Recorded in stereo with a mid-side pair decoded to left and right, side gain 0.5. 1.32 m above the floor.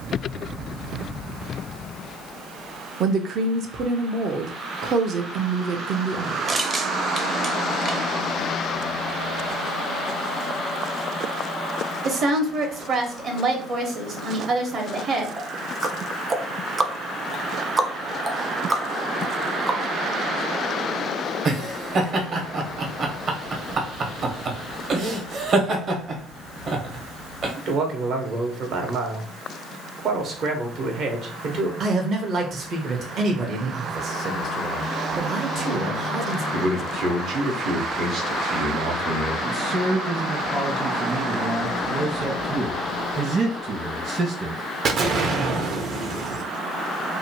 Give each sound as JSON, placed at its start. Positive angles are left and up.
{"t": 3.0, "sound": "a woman speaking", "azimuth_deg": -55, "distance_m": 0.6}
{"t": 6.5, "sound": "crushing", "azimuth_deg": -30, "distance_m": 0.6}
{"t": 12.1, "sound": "a woman speaking", "azimuth_deg": -50, "distance_m": 1.0}
{"t": 15.4, "sound": "ticking", "azimuth_deg": -25, "distance_m": 0.9}
{"t": 21.4, "sound": "laughter", "azimuth_deg": -50, "distance_m": 1.1}
{"t": 27.6, "sound": "a man speaking", "azimuth_deg": -60, "distance_m": 0.9}
{"t": 31.8, "sound": "a man speaking", "azimuth_deg": -50, "distance_m": 0.7}
{"t": 36.5, "sound": "a man speaking", "azimuth_deg": -65, "distance_m": 0.9}
{"t": 39.4, "sound": "a man speaking", "azimuth_deg": -40, "distance_m": 1.3}
{"t": 44.9, "sound": "an explosion", "azimuth_deg": -55, "distance_m": 0.7}